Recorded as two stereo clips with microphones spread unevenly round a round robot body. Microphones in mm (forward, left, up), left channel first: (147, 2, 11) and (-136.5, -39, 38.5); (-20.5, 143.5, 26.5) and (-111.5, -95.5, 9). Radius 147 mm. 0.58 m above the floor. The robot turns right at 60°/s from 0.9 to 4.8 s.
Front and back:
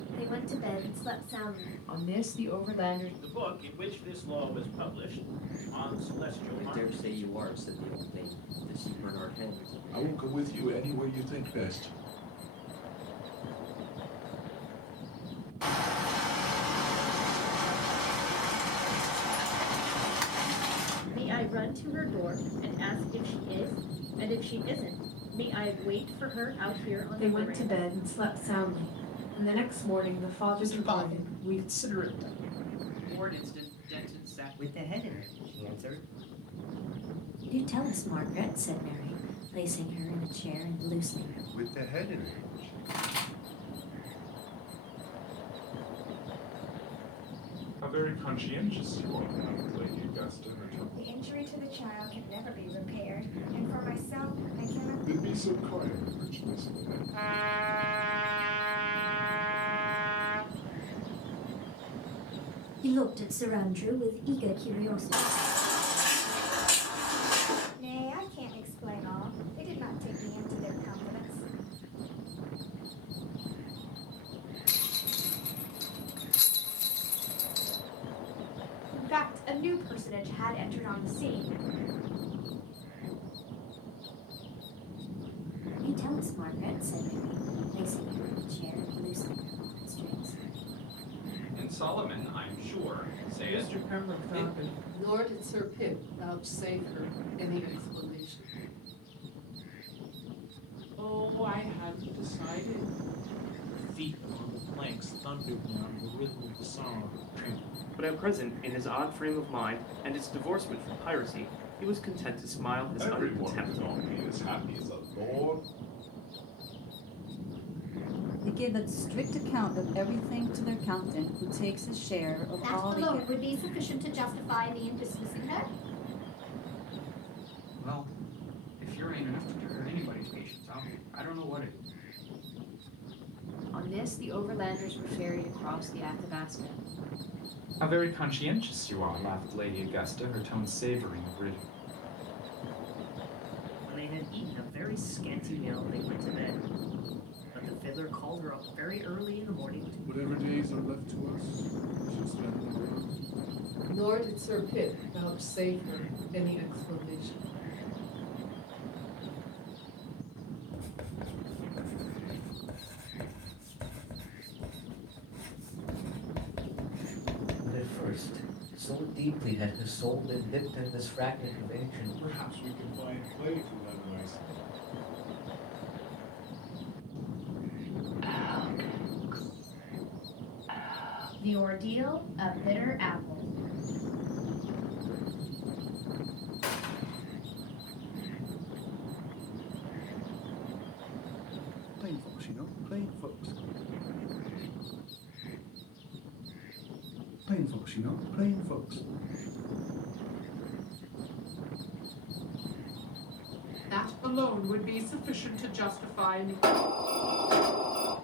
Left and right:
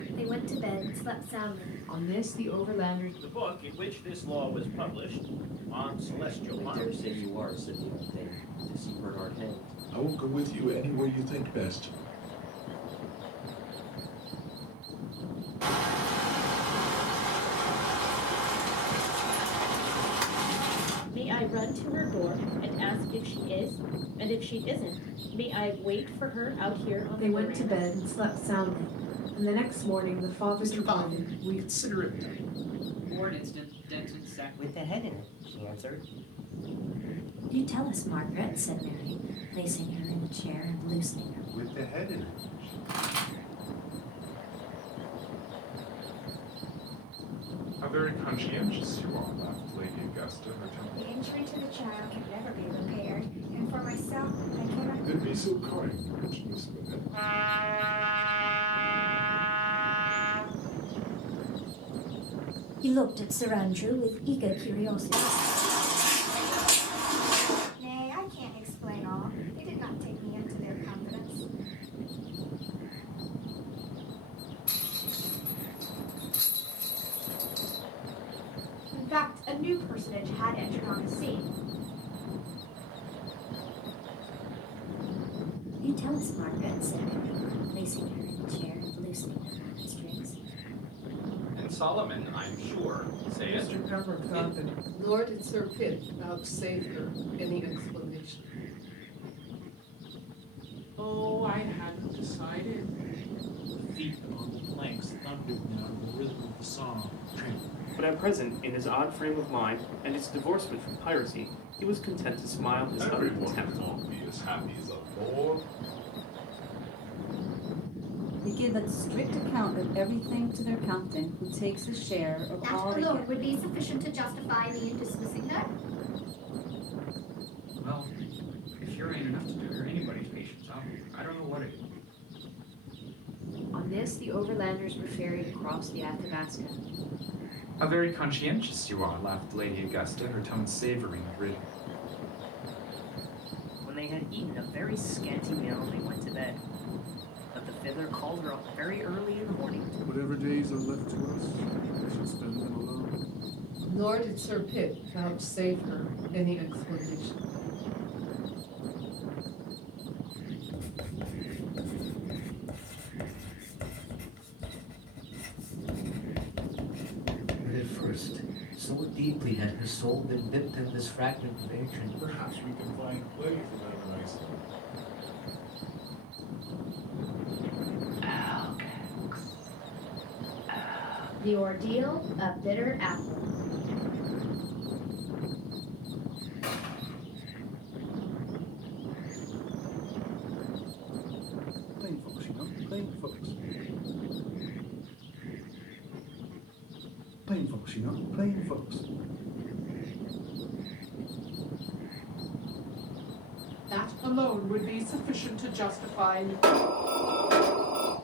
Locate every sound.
0.1 s a woman speaking: 80° left, 1.3 m; by 1.8 s 130° left, 1.3 m
1.9 s a woman speaking: straight ahead, 0.7 m; by 3.1 s 75° left, 0.7 m
3.2 s a man speaking: 110° left, 1.2 m; by 7.2 s 155° right, 1.2 m
6.6 s a man speaking: 10° right, 0.7 m
9.9 s a man speaking: 130° right, 1.7 m
15.6 s crushing: 85° right, 1.2 m
21.1 s a woman speaking: 115° left, 0.6 m
27.2 s a woman speaking: 45° right, 1.1 m
30.6 s a man speaking: 60° left, 0.7 m
33.1 s a man speaking: 150° right, 1.7 m
34.6 s a man speaking: 130° left, 0.7 m
37.5 s a woman speaking: 40° left, 0.8 m
41.5 s a man speaking: 10° left, 0.8 m
42.9 s a pop: 90° right, 2.5 m
47.8 s a man speaking: 100° right, 1.8 m
51.0 s a woman speaking: 145° right, 1.2 m
55.0 s a man speaking: 115° right, 1.2 m
57.1 s a trumpet: 170° right, 0.8 m
62.8 s a woman speaking: 170° right, 1.1 m
65.1 s a baby crying: 95° right, 2.5 m
67.8 s a woman speaking: 100° right, 1.9 m
74.7 s a rattle: 25° right, 0.6 m
78.9 s a woman speaking: 25° right, 0.9 m
85.8 s a woman speaking: 70° left, 1.2 m
91.5 s a man speaking: 110° right, 2 m
93.5 s a woman speaking: 120° right, 1.7 m
94.8 s a woman speaking: 115° right, 2 m
101.0 s a woman speaking: 110° right, 1.6 m
103.8 s a man speaking: 20° left, 0.6 m
108.0 s a man speaking: 90° left, 0.6 m
113.0 s a man speaking: 105° right, 2.5 m
118.4 s a woman speaking: 45° right, 0.6 m
122.6 s a woman speaking: 45° left, 1.0 m
127.8 s a man speaking: 90° right, 1.9 m
133.7 s a woman speaking: 80° right, 1.2 m
137.8 s a man speaking: 100° right, 1.2 m
143.9 s a man speaking: 175° left, 0.8 m
150.1 s a man speaking: 160° right, 0.5 m
153.8 s a woman speaking: 55° right, 1.7 m
160.7 s writing: 105° left, 0.7 m
167.6 s a man speaking: 95° right, 2.5 m
172.2 s a man speaking: 115° right, 1.7 m
178.2 s whispering: 135° right, 1.9 m
181.4 s a woman speaking: 10° right, 1.2 m
186.6 s a gunshot: 10° left, 0.5 m
192.0 s a man speaking: 75° right, 0.6 m
197.5 s a man speaking: 20° right, 1.3 m
203.9 s a woman speaking: 45° right, 1.4 m
206.6 s an alarm: 95° right, 1.1 m